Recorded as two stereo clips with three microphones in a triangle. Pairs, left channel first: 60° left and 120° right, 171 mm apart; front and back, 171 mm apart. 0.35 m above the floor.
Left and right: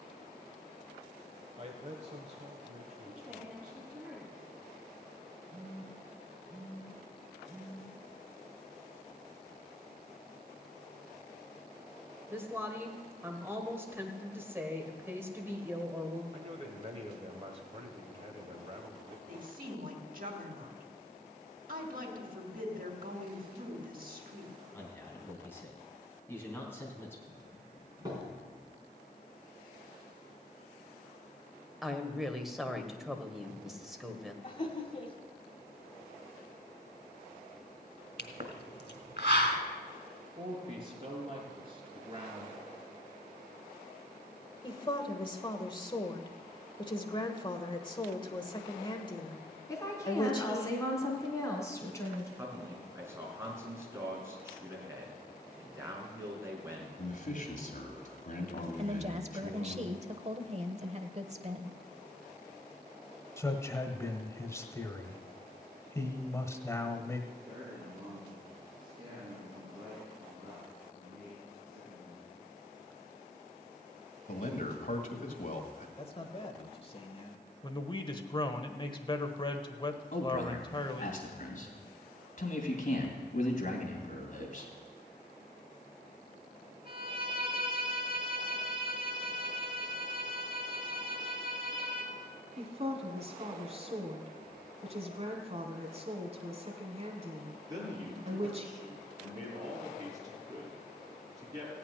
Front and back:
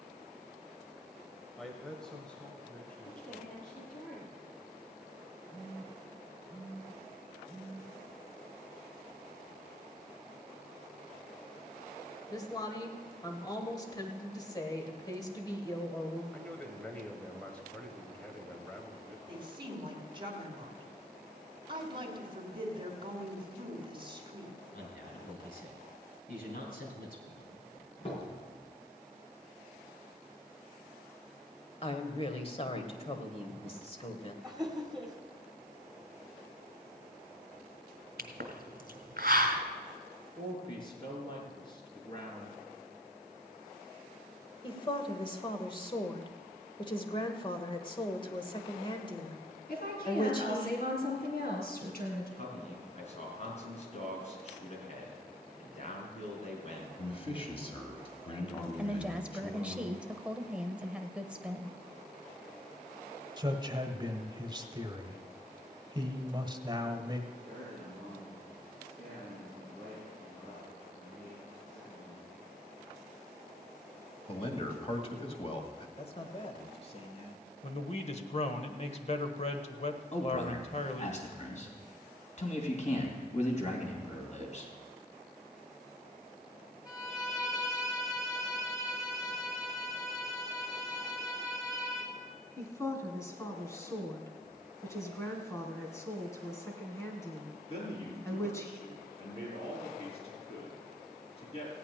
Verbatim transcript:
I heard some small connections. They actually turn. Miss Lottie, I'm almost tempted to say it pays to be ill or wounded. I know that many of them are supported in having a rabble. They seem like a juggernaut. I'd like to forbid their going through this street. Undoubtedly said. These are not sentiments. I am really sorry to trouble you, Missus Scoville. Orpheus fell lifeless to the ground. He fought in his father's sword, which his grandfather had sold to a second-hand dealer. If I can, which I'll save on something else. Returned suddenly, I saw Hansen's dogs shoot ahead, and downhill they went. And the fishes served, land on and then Jasper and she took hold of hands and had a good spin. Such had been his theory. He must now make the lender partook his wealth. That's not bad, what you're saying now. When the wheat is grown, it makes better bread to wet the oh, flour brother, entirely. Asked the prince. Tell me if you can, where the dragon emperor lives. He fought with his father's sword, which his grandfather had sold to a second-hand dealer, and which and made all the haste he could to get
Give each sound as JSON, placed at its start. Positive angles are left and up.
{"t": 1.6, "sound": "a man speaking", "azimuth_deg": -90, "distance_m": 1.1}
{"t": 3.0, "sound": "a woman speaking", "azimuth_deg": -35, "distance_m": 6.0}
{"t": 5.5, "sound": "a phone buzzing", "azimuth_deg": -45, "distance_m": 4.0}
{"t": 12.3, "sound": "a woman speaking", "azimuth_deg": -50, "distance_m": 1.5}
{"t": 16.3, "sound": "a man speaking", "azimuth_deg": -80, "distance_m": 2.0}
{"t": 19.3, "sound": "a woman speaking", "azimuth_deg": -125, "distance_m": 2.5}
{"t": 24.7, "sound": "a man speaking", "azimuth_deg": -15, "distance_m": 3.5}
{"t": 27.3, "sound": "a doorbell", "azimuth_deg": -55, "distance_m": 4.5}
{"t": 31.8, "sound": "a woman speaking", "azimuth_deg": -30, "distance_m": 1.3}
{"t": 34.4, "sound": "laughter", "azimuth_deg": 90, "distance_m": 1.3}
{"t": 38.2, "sound": "a pop", "azimuth_deg": -165, "distance_m": 1.6}
{"t": 40.4, "sound": "a man speaking", "azimuth_deg": -60, "distance_m": 4.0}
{"t": 44.6, "sound": "a woman speaking", "azimuth_deg": 30, "distance_m": 1.2}
{"t": 49.7, "sound": "a woman speaking", "azimuth_deg": -10, "distance_m": 3.5}
{"t": 52.4, "sound": "a man speaking", "azimuth_deg": -45, "distance_m": 3.5}
{"t": 57.0, "sound": "a man speaking", "azimuth_deg": 50, "distance_m": 2.5}
{"t": 58.8, "sound": "a woman speaking", "azimuth_deg": -100, "distance_m": 1.1}
{"t": 63.4, "sound": "a man speaking", "azimuth_deg": 125, "distance_m": 1.3}
{"t": 67.3, "sound": "a man speaking", "azimuth_deg": -60, "distance_m": 4.5}
{"t": 74.3, "sound": "a man speaking", "azimuth_deg": 45, "distance_m": 1.8}
{"t": 76.0, "sound": "a man speaking", "azimuth_deg": 30, "distance_m": 1.3}
{"t": 77.6, "sound": "a man speaking", "azimuth_deg": 15, "distance_m": 1.2}
{"t": 80.1, "sound": "a man speaking", "azimuth_deg": 35, "distance_m": 3.0}
{"t": 86.8, "sound": "a violin", "azimuth_deg": -65, "distance_m": 3.5}
{"t": 92.6, "sound": "a woman speaking", "azimuth_deg": -70, "distance_m": 2.5}
{"t": 97.7, "sound": "a man speaking", "azimuth_deg": -50, "distance_m": 6.5}